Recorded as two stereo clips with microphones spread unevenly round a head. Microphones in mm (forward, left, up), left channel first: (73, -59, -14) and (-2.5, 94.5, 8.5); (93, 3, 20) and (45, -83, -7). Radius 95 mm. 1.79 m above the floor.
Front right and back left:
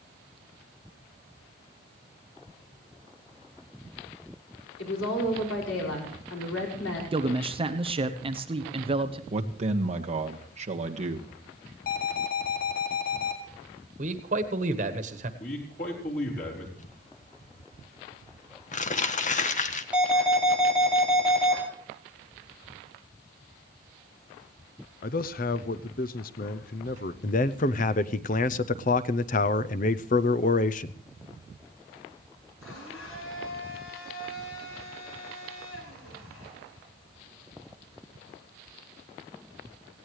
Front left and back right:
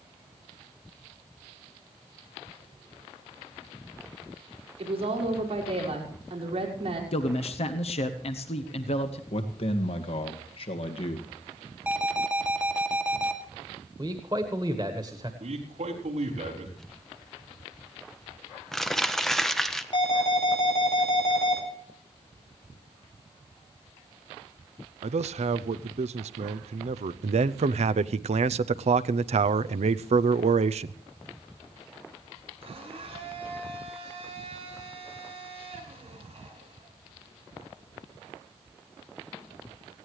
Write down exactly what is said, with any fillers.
It was all over by daylight, and the Reds met. Gilgamesh sat in the ship, and sleep enveloped him. What then, my god, shall I do? We quite believe that, Missus Hemp. We quite believe that, Missus I thus have what the businessman can never. And then from habit he glanced at the clock in the tower and made further oration.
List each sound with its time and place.
4.8 s a woman speaking: 95° right, 5.5 m
7.1 s a man speaking: 60° left, 1.0 m
9.3 s a man speaking: 70° left, 1.7 m
11.9 s an alarm: 35° right, 2 m
14.0 s a man speaking: 170° left, 1.3 m
15.4 s a man speaking: 110° right, 4 m
16.8 s crumpling: 20° right, 1.3 m
19.9 s an alarm: 30° left, 7 m
25.0 s a man speaking: 110° right, 0.5 m
27.2 s a man speaking: 115° right, 0.5 m
32.6 s a blender: 90° right, 8 m